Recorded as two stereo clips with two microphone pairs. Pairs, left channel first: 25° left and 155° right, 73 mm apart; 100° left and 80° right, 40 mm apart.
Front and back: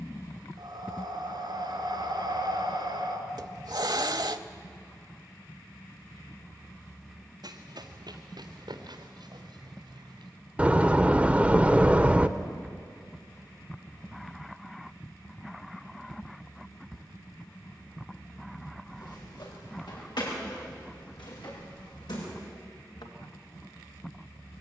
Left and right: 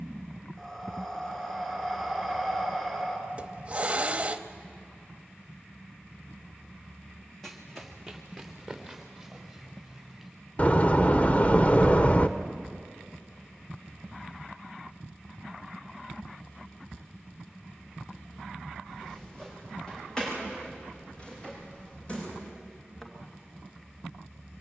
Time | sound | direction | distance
0.6 | breathing | 175° right | 3.5 m
3.3 | a hiss | 135° right | 0.7 m
7.4 | running footsteps | 175° right | 1.8 m
10.6 | a door slam | 140° left | 0.8 m
18.9 | footsteps | 25° left | 9 m
23.0 | a thud | 20° left | 2 m